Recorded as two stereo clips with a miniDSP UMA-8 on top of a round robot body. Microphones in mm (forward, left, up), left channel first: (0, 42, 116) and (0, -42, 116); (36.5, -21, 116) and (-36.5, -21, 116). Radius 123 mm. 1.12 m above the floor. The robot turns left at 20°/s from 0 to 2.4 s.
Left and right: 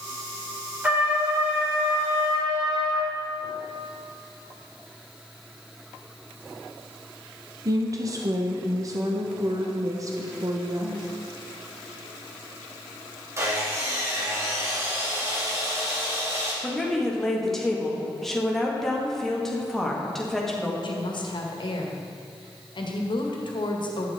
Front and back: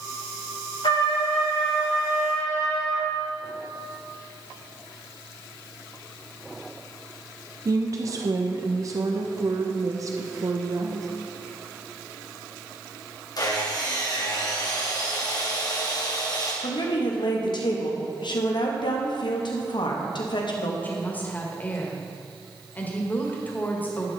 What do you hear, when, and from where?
0.8 s a trumpet: 15° right, 2 m; by 3.1 s 45° right, 2 m
7.7 s a woman speaking: 140° right, 0.9 m
13.4 s sawing: 35° right, 2.5 m
16.6 s a woman speaking: 5° left, 1.8 m
20.8 s a woman speaking: 65° left, 1.7 m